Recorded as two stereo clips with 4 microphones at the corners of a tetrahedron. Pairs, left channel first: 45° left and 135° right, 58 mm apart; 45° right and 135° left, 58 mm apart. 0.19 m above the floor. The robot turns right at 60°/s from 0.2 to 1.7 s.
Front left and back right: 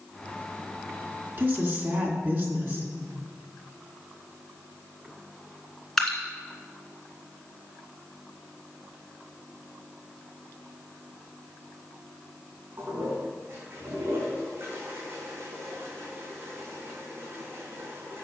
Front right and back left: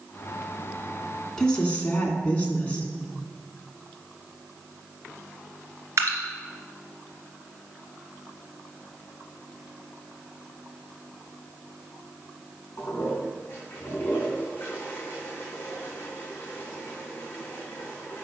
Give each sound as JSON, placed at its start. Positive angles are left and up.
{"t": 1.4, "sound": "a woman speaking", "azimuth_deg": -115, "distance_m": 1.7}
{"t": 6.0, "sound": "dripping", "azimuth_deg": 130, "distance_m": 2.0}
{"t": 12.8, "sound": "a toilet flushing", "azimuth_deg": -95, "distance_m": 4.0}